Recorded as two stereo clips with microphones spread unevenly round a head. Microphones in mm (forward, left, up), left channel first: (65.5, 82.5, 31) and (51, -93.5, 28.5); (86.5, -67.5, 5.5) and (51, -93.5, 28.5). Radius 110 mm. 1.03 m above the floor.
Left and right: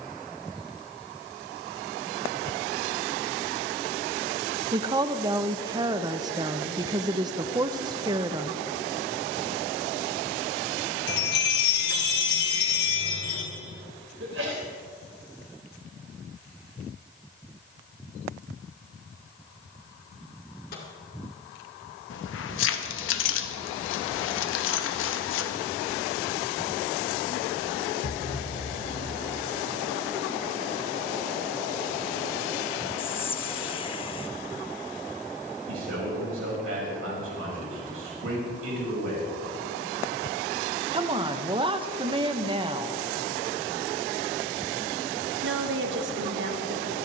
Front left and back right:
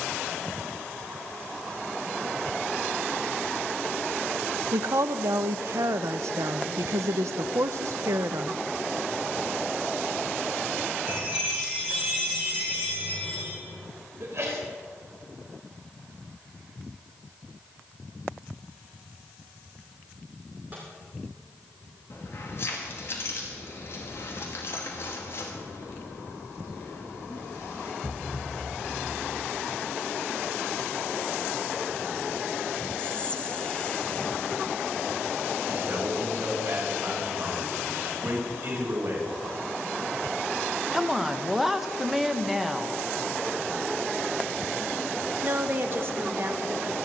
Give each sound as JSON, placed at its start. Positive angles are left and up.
{"t": 4.7, "sound": "a woman speaking", "azimuth_deg": -150, "distance_m": 0.5}
{"t": 11.1, "sound": "a chime", "azimuth_deg": 130, "distance_m": 2.5}
{"t": 14.2, "sound": "a sneeze", "azimuth_deg": -130, "distance_m": 3.5}
{"t": 20.7, "sound": "a microwave", "azimuth_deg": 135, "distance_m": 2.5}
{"t": 22.1, "sound": "keys jangling", "azimuth_deg": 85, "distance_m": 1.0}
{"t": 28.0, "sound": "a thud", "azimuth_deg": 85, "distance_m": 1.3}
{"t": 33.0, "sound": "whispering", "azimuth_deg": 35, "distance_m": 0.9}
{"t": 35.7, "sound": "a man speaking", "azimuth_deg": -110, "distance_m": 5.0}
{"t": 40.9, "sound": "a woman speaking", "azimuth_deg": -40, "distance_m": 1.3}
{"t": 45.4, "sound": "a woman speaking", "azimuth_deg": -100, "distance_m": 1.7}